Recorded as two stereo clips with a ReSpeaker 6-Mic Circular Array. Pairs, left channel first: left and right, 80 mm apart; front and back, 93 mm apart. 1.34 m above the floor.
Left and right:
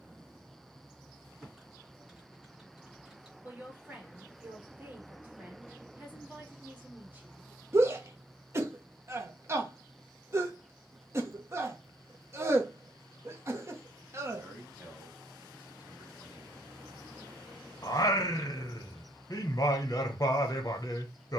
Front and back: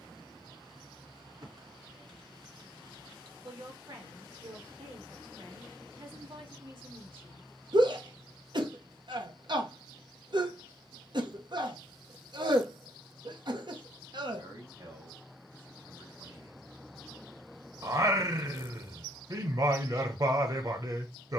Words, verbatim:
For your friend, your clear-cut friend, has invited me to meet you. Very ill. Arr! In meiner Badewanne.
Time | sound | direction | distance
1.4 | typing on a keyboard | 175° right | 2 m
3.4 | a woman speaking | 160° right | 1.7 m
7.7 | a shout | 145° right | 0.9 m
14.4 | a man speaking | 165° right | 2.5 m
17.8 | singing | 130° left | 0.7 m